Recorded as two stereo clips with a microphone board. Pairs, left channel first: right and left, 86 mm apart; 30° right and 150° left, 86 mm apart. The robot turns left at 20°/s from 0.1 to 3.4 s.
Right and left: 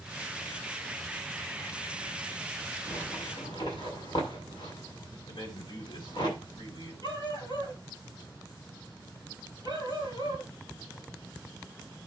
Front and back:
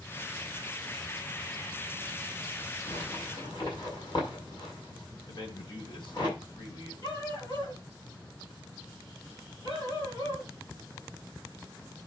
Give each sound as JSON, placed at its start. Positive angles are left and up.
{"t": 2.9, "sound": "a zipper", "azimuth_deg": -55, "distance_m": 6.5}
{"t": 5.3, "sound": "a man speaking", "azimuth_deg": -60, "distance_m": 7.0}
{"t": 7.0, "sound": "a dog barking", "azimuth_deg": -55, "distance_m": 9.5}